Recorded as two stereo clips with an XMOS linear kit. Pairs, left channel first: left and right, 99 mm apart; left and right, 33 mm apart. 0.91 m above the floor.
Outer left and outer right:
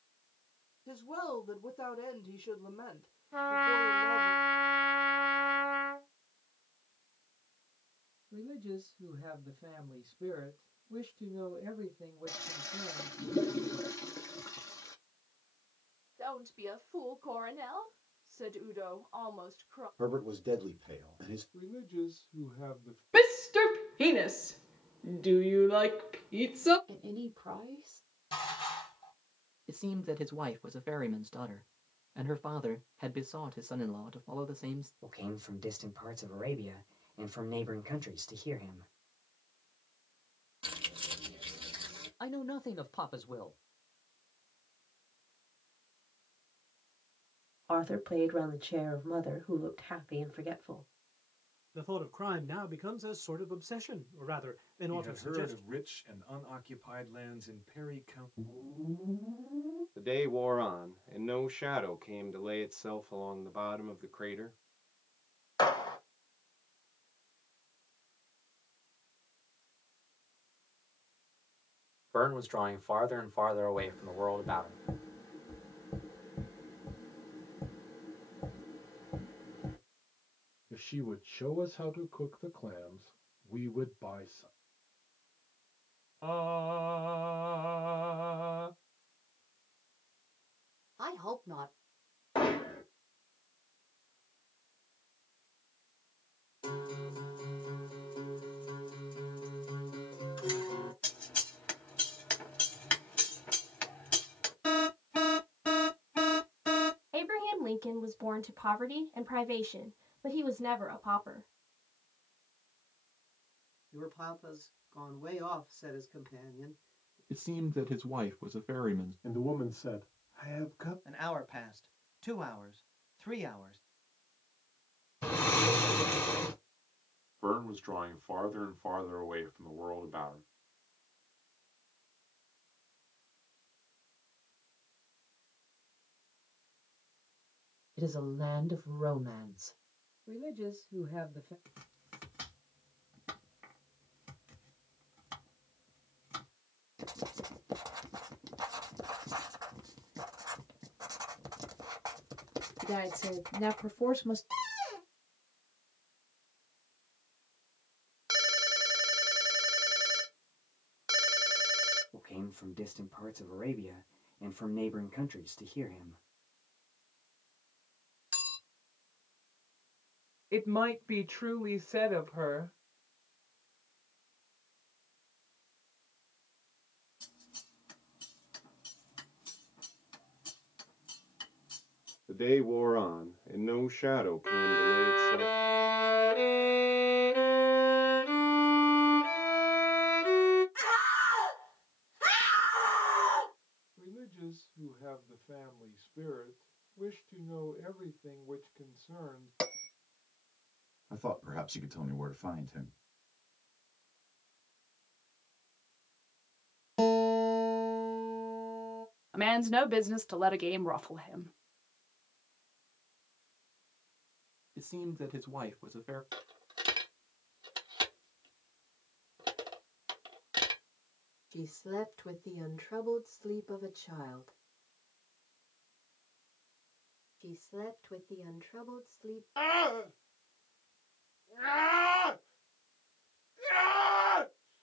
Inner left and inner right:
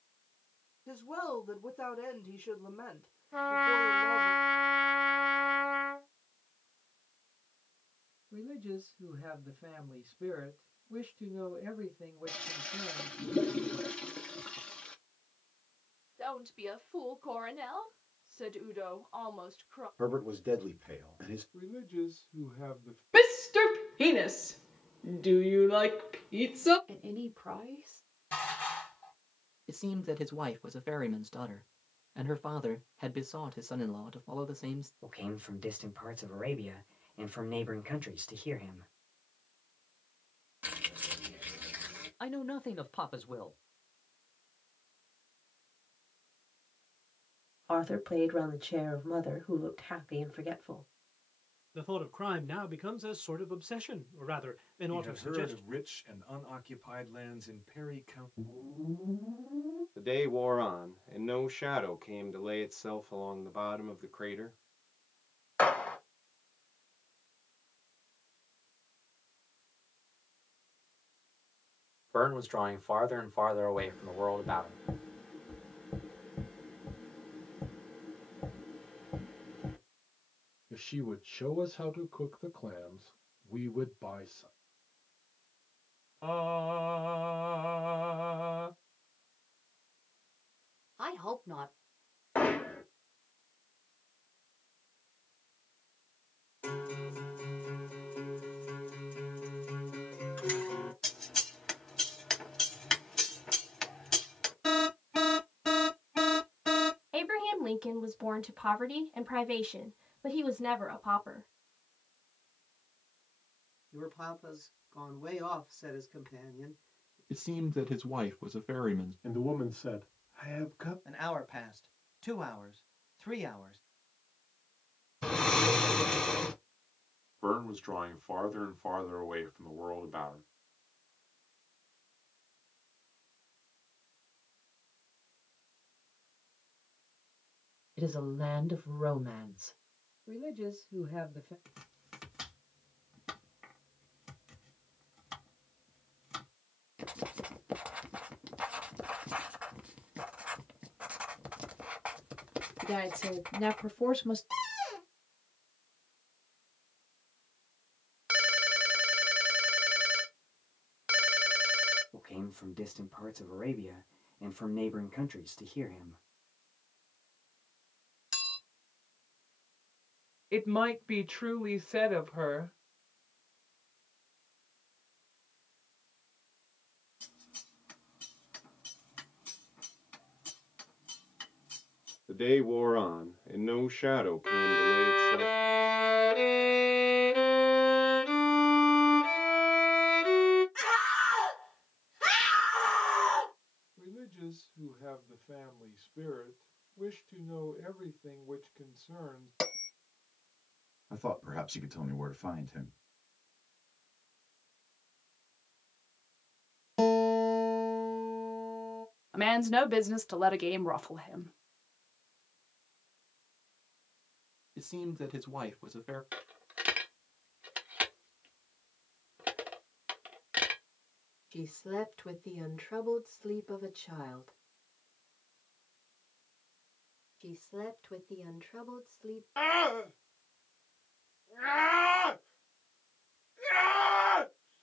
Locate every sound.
0.9 s a woman speaking: 60° left (ahead or behind), 0.8 m
3.3 s a trumpet: 10° right (ahead or behind), 1.5 m
8.3 s a man speaking: 45° right (ahead or behind), 1.3 m
12.3 s a toilet flushing: 30° left (ahead or behind), 0.6 m
16.2 s a woman speaking: 30° right (ahead or behind), 0.8 m
20.0 s a man speaking: 65° right (ahead or behind), 0.8 m
21.5 s a man speaking: 55° left (ahead or behind), 0.7 m
23.1 s a shout: 5° right (ahead or behind), 0.6 m
26.9 s a woman speaking: 50° right (ahead or behind), 0.9 m
28.3 s dishes clattering: 60° left (ahead or behind), 1.4 m
29.7 s a man speaking: 10° right (ahead or behind), 0.6 m
35.0 s a man speaking: 45° right (ahead or behind), 1.0 m
40.6 s keys jangling: 65° right (ahead or behind), 0.7 m
42.2 s a man speaking: 40° left (ahead or behind), 0.6 m
47.7 s a woman speaking: 15° right (ahead or behind), 1.4 m
51.8 s a man speaking: 35° right (ahead or behind), 0.6 m
54.9 s a man speaking: 15° right (ahead or behind), 1.5 m
58.4 s a whoosh: 20° right (ahead or behind), 0.8 m
60.0 s a man speaking: 10° right (ahead or behind), 0.6 m
65.6 s a gunshot: 45° left (ahead or behind), 1.0 m
72.1 s a man speaking: centre (ahead or behind), 1.3 m
73.8 s tapping: 30° left (ahead or behind), 1.1 m
80.7 s a man speaking: 20° left (ahead or behind), 0.5 m
86.2 s singing: 10° right (ahead or behind), 1.4 m
91.0 s a woman speaking: 40° right (ahead or behind), 0.8 m
92.3 s hammering: 60° left (ahead or behind), 0.9 m
96.6 s a guitar: 55° left (ahead or behind), 1.2 m
101.0 s scissors: 15° left (ahead or behind), 0.9 m
104.6 s an alarm: 10° left (ahead or behind), 0.9 m
107.1 s a woman speaking: 30° right (ahead or behind), 1.3 m
113.9 s a man speaking: centre (ahead or behind), 1.5 m
117.3 s a man speaking: 20° right (ahead or behind), 0.5 m
119.2 s a man speaking: 30° left (ahead or behind), 1.3 m
121.0 s a man speaking: 5° left (ahead or behind), 0.8 m
125.2 s snoring: 20° left (ahead or behind), 1.1 m
127.4 s a man speaking: 15° right (ahead or behind), 1.3 m
138.0 s a woman speaking: 40° right (ahead or behind), 0.7 m
140.3 s a man speaking: 20° right (ahead or behind), 0.6 m
141.7 s chopping: 20° right (ahead or behind), 1.2 m
147.0 s writing: 40° right (ahead or behind), 0.5 m
152.8 s a woman speaking: 25° left (ahead or behind), 1.1 m
154.5 s a cupboard door: 10° right (ahead or behind), 1.3 m
158.3 s a ringtone: 45° right (ahead or behind), 0.6 m
162.1 s a man speaking: 20° left (ahead or behind), 1.1 m
168.3 s a bell: 15° right (ahead or behind), 0.9 m
170.5 s a woman speaking: 30° right (ahead or behind), 0.8 m
177.2 s scissors: 55° left (ahead or behind), 1.7 m
182.3 s a man speaking: 30° left (ahead or behind), 0.9 m
184.5 s a violin: 20° left (ahead or behind), 0.7 m
190.8 s a scream: 15° left (ahead or behind), 1.3 m
194.0 s a man speaking: 15° left (ahead or behind), 1.4 m
199.6 s a bell: 10° left (ahead or behind), 1.0 m
201.1 s a man speaking: 10° right (ahead or behind), 1.6 m
207.0 s a guitar: 5° left (ahead or behind), 0.8 m
209.3 s a woman speaking: 10° right (ahead or behind), 0.5 m
214.8 s a man speaking: 25° right (ahead or behind), 0.7 m
216.3 s a dropped coin: 50° right (ahead or behind), 0.6 m
221.5 s a woman speaking: 35° left (ahead or behind), 1.3 m
227.4 s a woman speaking: 25° left (ahead or behind), 1.2 m
229.6 s a scream: 55° left (ahead or behind), 0.8 m